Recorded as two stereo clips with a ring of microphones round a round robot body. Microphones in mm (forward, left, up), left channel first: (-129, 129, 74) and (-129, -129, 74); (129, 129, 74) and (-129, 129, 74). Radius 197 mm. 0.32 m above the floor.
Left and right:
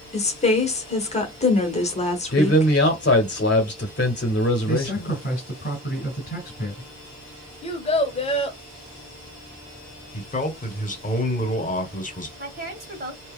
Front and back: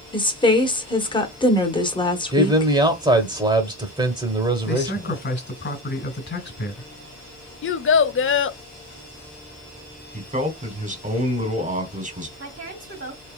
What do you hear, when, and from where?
0.1 s a woman speaking: 55° left, 1.2 m
2.3 s a man speaking: 115° left, 1.1 m
4.7 s a man speaking: 40° left, 1.8 m
7.6 s a child speaking: 30° left, 0.6 m
10.1 s a man speaking: 135° left, 1.5 m
12.4 s a woman speaking: 140° right, 2.5 m